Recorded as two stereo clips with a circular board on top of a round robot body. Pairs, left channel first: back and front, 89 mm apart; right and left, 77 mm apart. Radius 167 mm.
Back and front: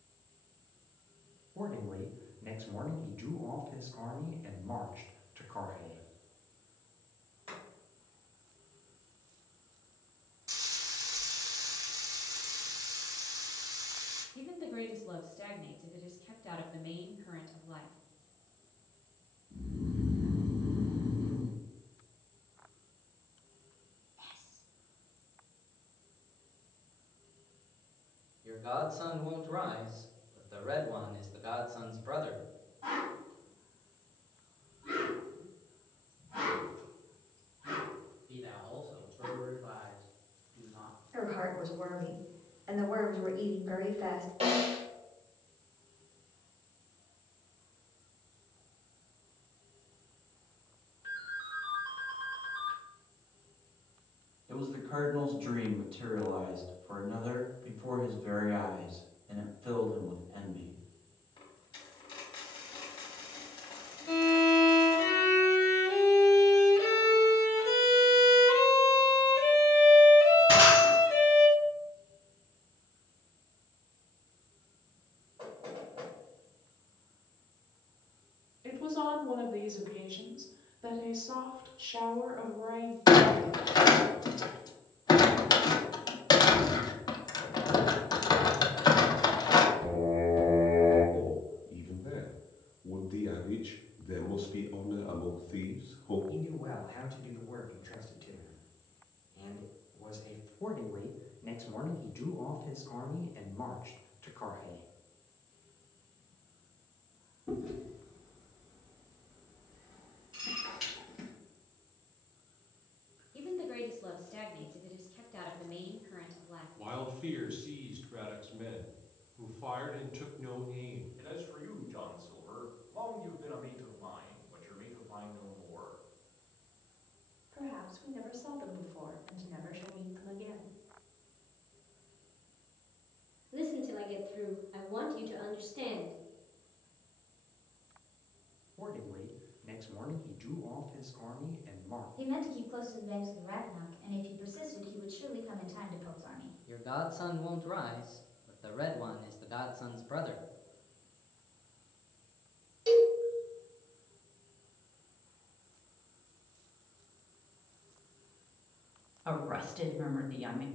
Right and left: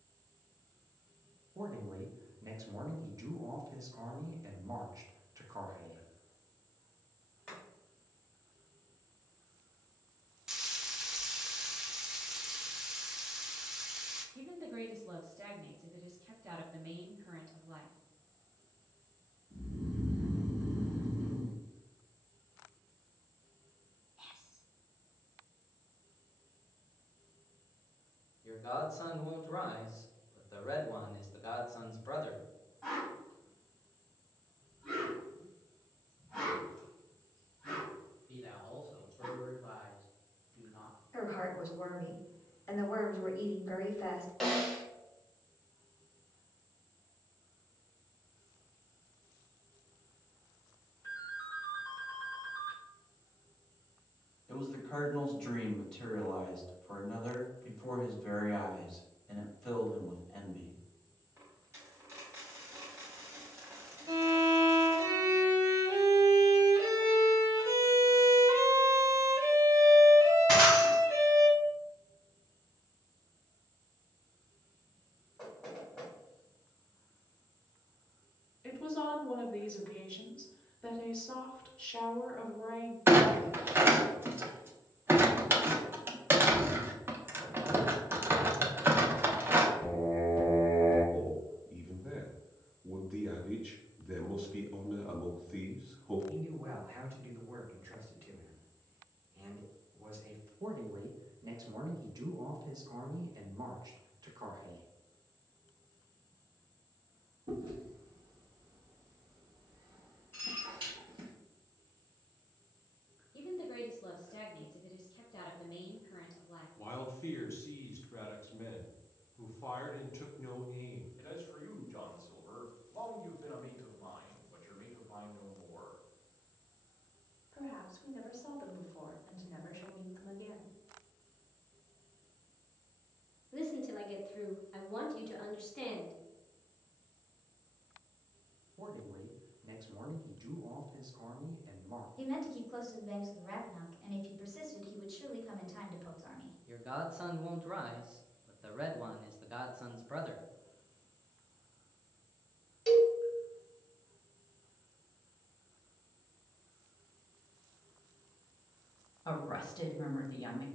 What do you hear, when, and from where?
1.6 s a man speaking: 60° left, 0.9 m
7.5 s chopping: 15° right, 1.6 m
10.5 s frying: 10° left, 0.7 m
14.3 s a woman speaking: 130° left, 0.7 m
19.5 s snoring: 15° right, 1.7 m
24.2 s whispering: 20° left, 1.1 m
28.4 s a man speaking: 45° right, 1.0 m
32.8 s a whoosh: 15° right, 2.0 m
38.3 s a man speaking: 45° right, 2.0 m
41.1 s a woman speaking: 45° right, 2.0 m
44.4 s a snare drum: 5° right, 0.8 m
51.0 s a ringtone: 40° right, 1.6 m
54.5 s a man speaking: 10° right, 1.8 m
61.4 s a dropped coin: 145° left, 0.9 m
64.1 s a violin: 130° left, 0.8 m
70.5 s breaking glass: 10° right, 1.5 m
75.4 s knocking: 10° right, 1.8 m
78.6 s a woman speaking: 20° right, 1.6 m
83.1 s a clunk: 145° left, 0.6 m
89.8 s singing: 30° right, 1.8 m
91.1 s a man speaking: 165° left, 1.1 m
96.3 s a man speaking: 145° left, 1.0 m
100.6 s a man speaking: 120° left, 0.9 m
107.5 s chewing: 90° left, 0.6 m
110.3 s dishes clattering: 30° right, 1.3 m
113.3 s a woman speaking: 100° right, 0.7 m
116.8 s a man speaking: 70° right, 0.8 m
121.2 s a man speaking: 50° right, 1.7 m
127.5 s a woman speaking: 55° right, 1.3 m
133.5 s a woman speaking: 10° right, 1.3 m
138.8 s a man speaking: 85° left, 0.8 m
142.2 s a woman speaking: straight ahead, 1.4 m
146.7 s a man speaking: 160° left, 0.5 m
152.9 s a cowbell: 10° right, 1.9 m
159.2 s a woman speaking: 75° right, 1.1 m